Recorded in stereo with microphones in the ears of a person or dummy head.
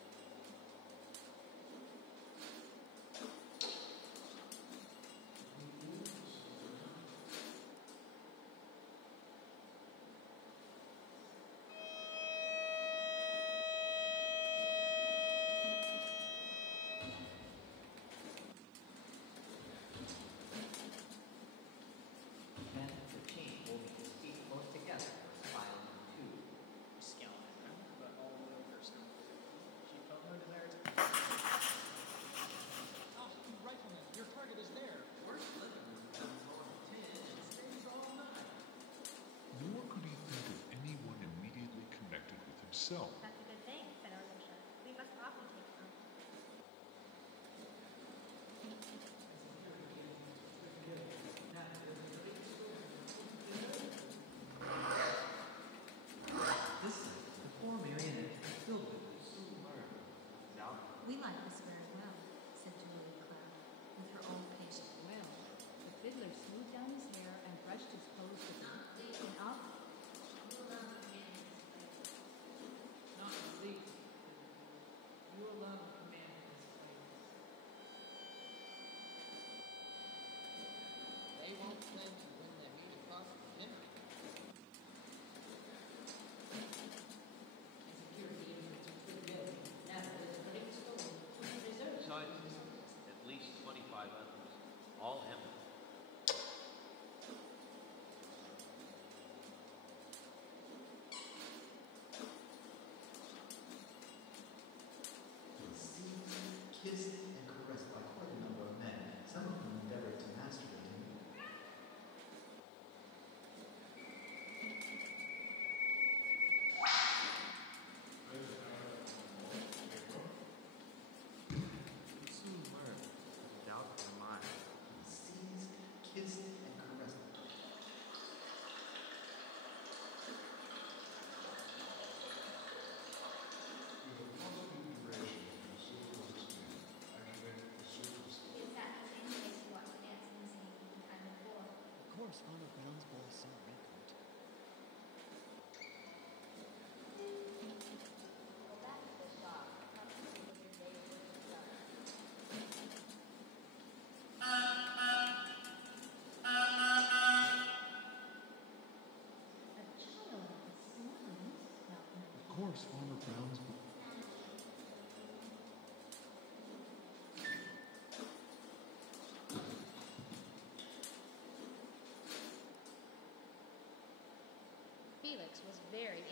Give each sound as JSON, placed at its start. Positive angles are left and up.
{"t": 3.6, "sound": "a splash", "side_deg": 50, "distance_m": 3.5}
{"t": 5.4, "sound": "a man speaking", "side_deg": 50, "distance_m": 7.0}
{"t": 11.7, "sound": "a violin", "side_deg": 15, "distance_m": 1.5}
{"t": 17.0, "sound": "a cupboard door", "side_deg": -60, "distance_m": 3.5}
{"t": 22.7, "sound": "a man speaking", "side_deg": 50, "distance_m": 1.8}
{"t": 27.0, "sound": "a man speaking", "side_deg": 50, "distance_m": 2.0}
{"t": 30.9, "sound": "writing", "side_deg": 30, "distance_m": 0.8}
{"t": 33.1, "sound": "a man speaking", "side_deg": -20, "distance_m": 1.1}
{"t": 35.1, "sound": "a woman speaking", "side_deg": -65, "distance_m": 2.5}
{"t": 39.5, "sound": "a man speaking", "side_deg": 40, "distance_m": 1.0}
{"t": 43.2, "sound": "a woman speaking", "side_deg": -5, "distance_m": 1.4}
{"t": 49.3, "sound": "a woman speaking", "side_deg": -80, "distance_m": 4.5}
{"t": 54.3, "sound": "a zipper", "side_deg": -65, "distance_m": 1.4}
{"t": 56.6, "sound": "a man speaking", "side_deg": -70, "distance_m": 1.9}
{"t": 59.1, "sound": "a man speaking", "side_deg": -10, "distance_m": 3.0}
{"t": 61.0, "sound": "a woman speaking", "side_deg": -80, "distance_m": 1.6}
{"t": 65.0, "sound": "a woman speaking", "side_deg": 70, "distance_m": 0.9}
{"t": 68.6, "sound": "a woman speaking", "side_deg": 35, "distance_m": 7.0}
{"t": 73.2, "sound": "a woman speaking", "side_deg": -45, "distance_m": 1.4}
{"t": 77.7, "sound": "a violin", "side_deg": -85, "distance_m": 3.0}
{"t": 81.3, "sound": "a woman speaking", "side_deg": -25, "distance_m": 1.3}
{"t": 87.9, "sound": "a woman speaking", "side_deg": 40, "distance_m": 5.0}
{"t": 92.0, "sound": "a man speaking", "side_deg": -10, "distance_m": 1.3}
{"t": 96.3, "sound": "a splash", "side_deg": 50, "distance_m": 1.5}
{"t": 101.1, "sound": "a squeak", "side_deg": 30, "distance_m": 3.0}
{"t": 105.6, "sound": "a man speaking", "side_deg": 30, "distance_m": 6.0}
{"t": 111.2, "sound": "a cat meowing", "side_deg": 0, "distance_m": 1.8}
{"t": 114.0, "sound": "a bird", "side_deg": 55, "distance_m": 6.5}
{"t": 118.3, "sound": "hammering", "side_deg": 70, "distance_m": 7.0}
{"t": 122.2, "sound": "a man speaking", "side_deg": -75, "distance_m": 1.0}
{"t": 124.9, "sound": "a man speaking", "side_deg": 45, "distance_m": 4.0}
{"t": 127.3, "sound": "a running tap", "side_deg": -55, "distance_m": 4.0}
{"t": 134.0, "sound": "a man speaking", "side_deg": 55, "distance_m": 7.0}
{"t": 138.5, "sound": "a woman speaking", "side_deg": 50, "distance_m": 5.0}
{"t": 142.0, "sound": "a man speaking", "side_deg": -35, "distance_m": 0.6}
{"t": 145.5, "sound": "a guitar", "side_deg": 75, "distance_m": 1.5}
{"t": 148.7, "sound": "a woman speaking", "side_deg": -25, "distance_m": 2.0}
{"t": 154.4, "sound": "a car horn", "side_deg": -60, "distance_m": 2.0}
{"t": 159.8, "sound": "a woman speaking", "side_deg": -10, "distance_m": 1.4}
{"t": 162.3, "sound": "a man speaking", "side_deg": 5, "distance_m": 1.0}
{"t": 163.8, "sound": "a woman speaking", "side_deg": -85, "distance_m": 4.0}
{"t": 167.4, "sound": "a microwave", "side_deg": -45, "distance_m": 0.5}
{"t": 169.5, "sound": "a thud", "side_deg": 10, "distance_m": 2.5}
{"t": 175.2, "sound": "a woman speaking", "side_deg": 20, "distance_m": 1.0}